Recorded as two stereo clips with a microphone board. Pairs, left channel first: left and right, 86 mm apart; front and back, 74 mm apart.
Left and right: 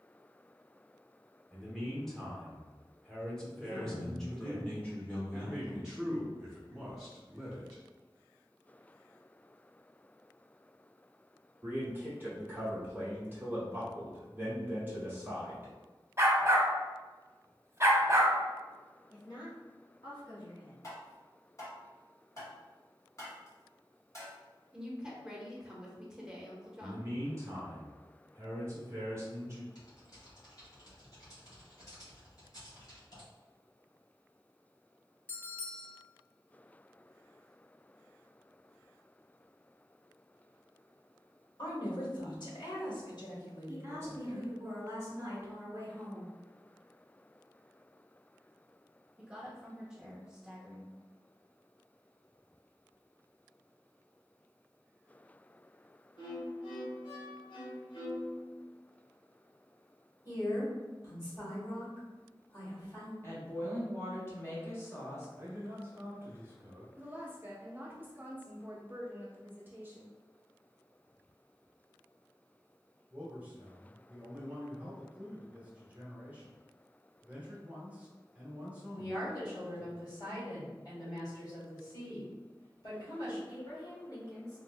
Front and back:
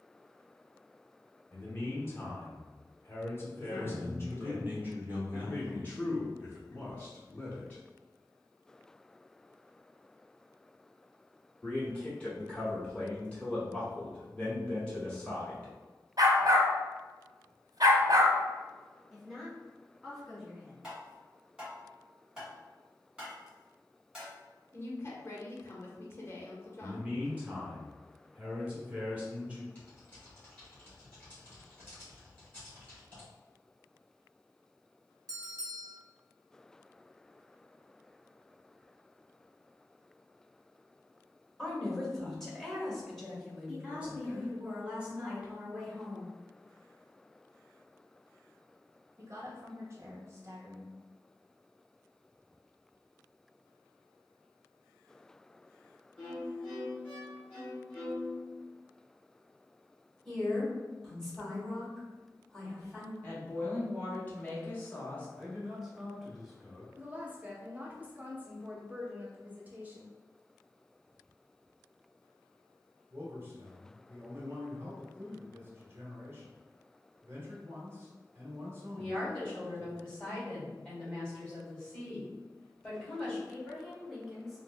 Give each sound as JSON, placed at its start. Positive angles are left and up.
{"t": 1.5, "sound": "a man speaking", "azimuth_deg": 10, "distance_m": 0.9}
{"t": 3.6, "sound": "a man speaking", "azimuth_deg": 150, "distance_m": 1.3}
{"t": 5.3, "sound": "a man speaking", "azimuth_deg": -15, "distance_m": 0.7}
{"t": 11.6, "sound": "a man speaking", "azimuth_deg": -55, "distance_m": 1.4}
{"t": 16.2, "sound": "a dog barking", "azimuth_deg": -150, "distance_m": 0.6}
{"t": 19.1, "sound": "a woman speaking", "azimuth_deg": 85, "distance_m": 1.7}
{"t": 20.8, "sound": "tapping", "azimuth_deg": 105, "distance_m": 1.7}
{"t": 24.7, "sound": "a woman speaking", "azimuth_deg": -15, "distance_m": 0.8}
{"t": 26.8, "sound": "a man speaking", "azimuth_deg": -120, "distance_m": 1.3}
{"t": 29.8, "sound": "typing on a keyboard", "azimuth_deg": 60, "distance_m": 1.9}
{"t": 35.3, "sound": "a bell", "azimuth_deg": 160, "distance_m": 1.2}
{"t": 41.6, "sound": "a woman speaking", "azimuth_deg": 85, "distance_m": 1.3}
{"t": 43.7, "sound": "a woman speaking", "azimuth_deg": -115, "distance_m": 1.2}
{"t": 49.2, "sound": "a woman speaking", "azimuth_deg": -165, "distance_m": 0.8}
{"t": 56.2, "sound": "a violin", "azimuth_deg": 70, "distance_m": 1.4}
{"t": 60.2, "sound": "a woman speaking", "azimuth_deg": 80, "distance_m": 1.8}
{"t": 63.2, "sound": "a woman speaking", "azimuth_deg": 50, "distance_m": 0.9}
{"t": 65.4, "sound": "a man speaking", "azimuth_deg": -100, "distance_m": 0.9}
{"t": 67.0, "sound": "a woman speaking", "azimuth_deg": -135, "distance_m": 0.8}
{"t": 73.1, "sound": "a man speaking", "azimuth_deg": -150, "distance_m": 1.0}
{"t": 78.9, "sound": "a woman speaking", "azimuth_deg": 75, "distance_m": 1.7}
{"t": 83.5, "sound": "a woman speaking", "azimuth_deg": 95, "distance_m": 1.8}